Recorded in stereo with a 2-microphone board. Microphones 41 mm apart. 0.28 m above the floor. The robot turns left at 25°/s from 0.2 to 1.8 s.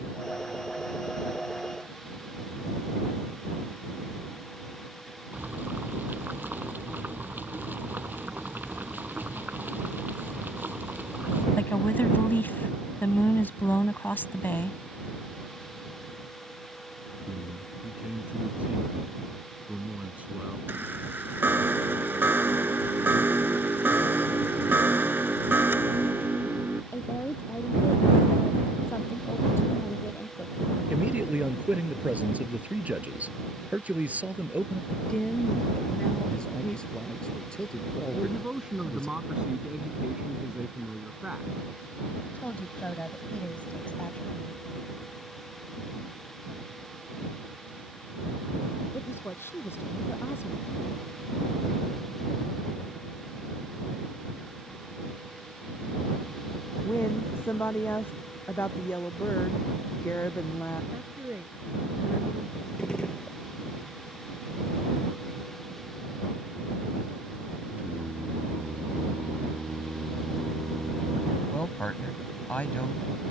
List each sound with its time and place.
5.3 s boiling: 50° right (ahead or behind)
11.6 s a woman speaking: 55° left (ahead or behind)
17.3 s a man speaking: 40° right (ahead or behind)
20.7 s a chime: 60° right (ahead or behind)
26.9 s a woman speaking: 75° left (ahead or behind)
30.9 s a man speaking: 40° right (ahead or behind)
34.9 s a man speaking: 20° left (ahead or behind)
38.2 s a man speaking: 25° right (ahead or behind)
42.2 s a woman speaking: 35° left (ahead or behind)
48.9 s a woman speaking: 80° left
56.8 s a woman speaking: 65° left (ahead or behind)
60.9 s a woman speaking: 65° right (ahead or behind)
62.8 s a gunshot: 25° left (ahead or behind)
67.8 s singing: 45° right (ahead or behind)
71.5 s a woman speaking: 40° left (ahead or behind)